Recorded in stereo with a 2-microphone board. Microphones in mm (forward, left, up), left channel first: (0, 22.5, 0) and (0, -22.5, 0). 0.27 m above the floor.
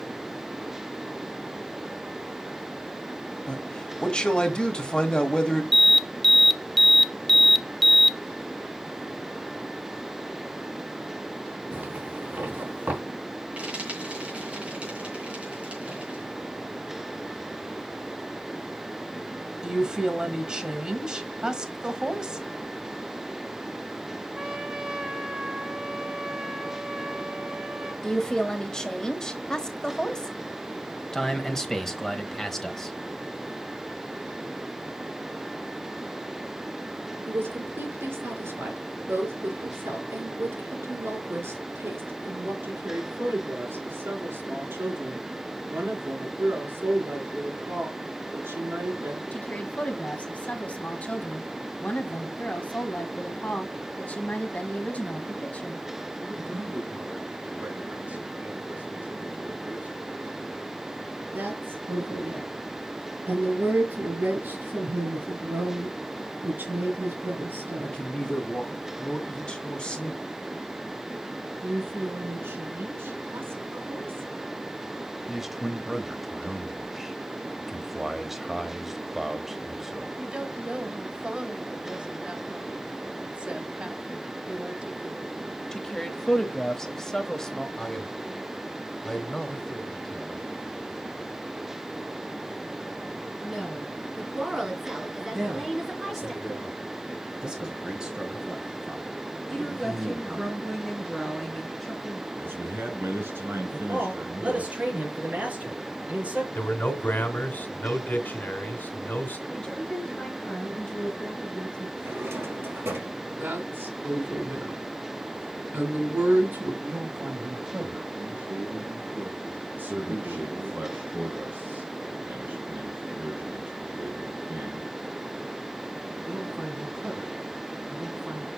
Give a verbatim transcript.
What shall I do to find out whether it... You feel any change? Asked the horse. Do you feel any change? Asked the horse. Time and space glided past us. He was completely satisfied, both with himself and with Captain Lockwood's taste in watching carried photographs of several small children, one of them a girl so light with a call that she might have been. She carried photographs of several small children, one of them a girl so light with a paw that she might have been the original of the picture. That's over there. And the words were wrenched from him with a groan which made his brother start. I can neither walk nor eat nor sleep. Do you feel any change? Asked the horse. His twin brother, my own horse, can fly as high as the clouds themselves. You don't know how far it was at that moment, said Captain inarticulate. She carried photographs of several small... I am... I am not afraid of Clara. No. The quarrel itself is as yeah. plain as a pie stick. This was a great stroke of luck. You left him grumbling and growling and chuckling. If we had by this time finished. Oh, let us train him for the master. I mean, so there were no grammars, no dictionaries, no... That's over now. And the words were not finding clever. Certain shape flash toward us. I don't find them clever. I don't find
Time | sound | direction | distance
3.5 | a man speaking | 25° left (ahead or behind) | 1.3 m
5.7 | an alarm | 5° left (ahead or behind) | 0.6 m
11.7 | a zipper | 50° right (ahead or behind) | 2.5 m
13.6 | frying | 30° right (ahead or behind) | 4 m
19.6 | a woman speaking | 20° right (ahead or behind) | 1.4 m
24.4 | a trumpet | 15° right (ahead or behind) | 1.1 m
28.0 | a woman speaking | 15° left (ahead or behind) | 1.1 m
31.1 | a man speaking | 10° left (ahead or behind) | 1.1 m
37.3 | a woman speaking | 70° right (ahead or behind) | 3 m
42.6 | a woman speaking | 65° right (ahead or behind) | 3.5 m
49.3 | a woman speaking | 35° left (ahead or behind) | 1.6 m
56.2 | a man speaking | 35° right (ahead or behind) | 6 m
61.3 | a woman speaking | 55° right (ahead or behind) | 2.5 m
67.8 | a man speaking | 25° left (ahead or behind) | 2.5 m
71.6 | a woman speaking | 65° right (ahead or behind) | 3.5 m
75.3 | a man speaking | 5° right (ahead or behind) | 0.9 m
80.2 | a woman speaking | 25° right (ahead or behind) | 1.2 m
85.7 | a woman speaking | 15° left (ahead or behind) | 0.9 m
87.8 | a man speaking | 15° left (ahead or behind) | 1.3 m
93.4 | a woman speaking | 10° right (ahead or behind) | 3.5 m
95.3 | a man speaking | 5° right (ahead or behind) | 4 m
97.4 | a man speaking | 15° right (ahead or behind) | 3.5 m
99.5 | a woman speaking | centre (ahead or behind) | 3 m
102.4 | a man speaking | 65° right (ahead or behind) | 2.5 m
103.7 | a man speaking | 30° right (ahead or behind) | 5 m
106.5 | a man speaking | 50° left (ahead or behind) | 2.0 m
109.5 | a woman speaking | 25° left (ahead or behind) | 4 m
112.0 | a drawer | 70° right (ahead or behind) | 3 m
113.4 | a woman speaking | 55° right (ahead or behind) | 2 m
116.8 | a man speaking | 35° right (ahead or behind) | 1.2 m
118.2 | a man speaking | 35° right (ahead or behind) | 5 m
119.7 | a man speaking | 45° right (ahead or behind) | 1.7 m
126.2 | a man speaking | 20° right (ahead or behind) | 2 m